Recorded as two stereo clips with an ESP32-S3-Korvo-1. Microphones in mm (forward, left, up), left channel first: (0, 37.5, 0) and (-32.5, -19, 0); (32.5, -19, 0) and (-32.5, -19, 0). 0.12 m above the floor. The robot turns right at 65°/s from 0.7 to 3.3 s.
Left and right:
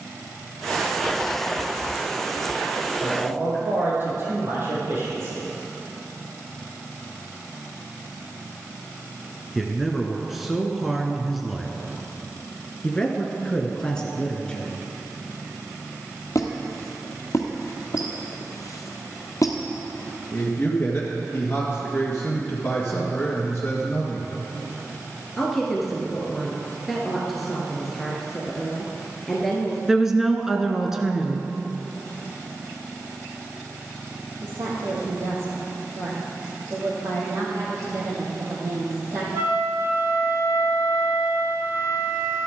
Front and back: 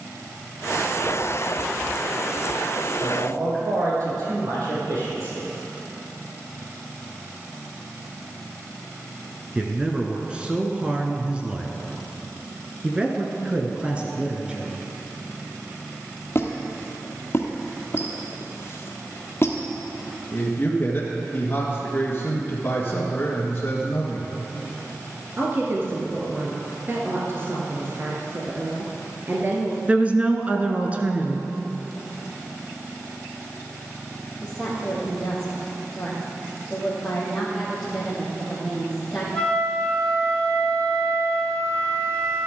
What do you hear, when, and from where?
3.0 s a man speaking: 175° left, 5 m; by 5.3 s 165° right, 5 m
9.6 s a man speaking: 155° left, 1.3 m
12.8 s a man speaking: 125° left, 1.6 m
16.4 s a squeak: 40° left, 1.5 m
20.3 s a man speaking: 25° left, 1.9 m
25.4 s a woman speaking: 150° left, 2 m
29.9 s a woman speaking: 170° left, 1.1 m
34.4 s a woman speaking: 100° right, 4 m
39.3 s a flute: 70° right, 3 m